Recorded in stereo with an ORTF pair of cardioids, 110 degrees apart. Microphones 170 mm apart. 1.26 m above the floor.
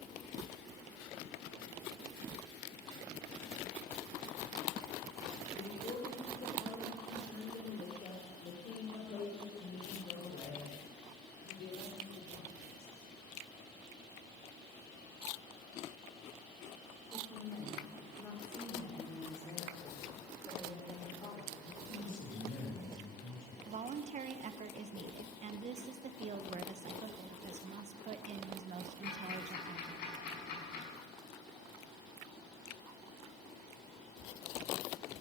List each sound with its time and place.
5.6 s a man speaking: 40° left, 4.5 m
11.4 s a man speaking: 65° left, 4.5 m
17.1 s a woman speaking: 20° left, 4.5 m
21.6 s a man speaking: 55° left, 7.5 m
23.7 s a woman speaking: 45° right, 1.1 m
29.0 s ticking: 65° left, 6 m